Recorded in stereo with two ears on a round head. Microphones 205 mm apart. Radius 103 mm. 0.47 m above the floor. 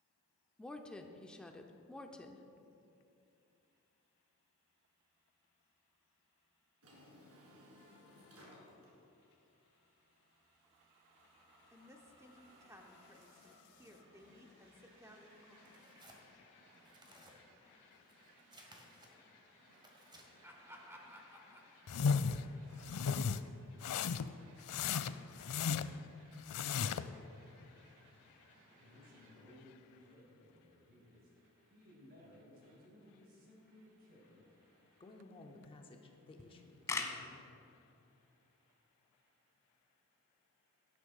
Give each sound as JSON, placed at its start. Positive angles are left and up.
{"t": 0.6, "sound": "a woman speaking", "side_deg": 5, "distance_m": 0.7}
{"t": 6.8, "sound": "a drawer", "side_deg": -70, "distance_m": 3.5}
{"t": 11.7, "sound": "a woman speaking", "side_deg": -10, "distance_m": 0.9}
{"t": 15.7, "sound": "tearing paper", "side_deg": -20, "distance_m": 1.7}
{"t": 20.4, "sound": "laughter", "side_deg": -10, "distance_m": 1.9}
{"t": 21.9, "sound": "a whoosh", "side_deg": 70, "distance_m": 0.5}
{"t": 28.8, "sound": "a man speaking", "side_deg": -45, "distance_m": 3.0}
{"t": 35.0, "sound": "a man speaking", "side_deg": 25, "distance_m": 0.9}
{"t": 36.4, "sound": "a camera shutter", "side_deg": 15, "distance_m": 1.0}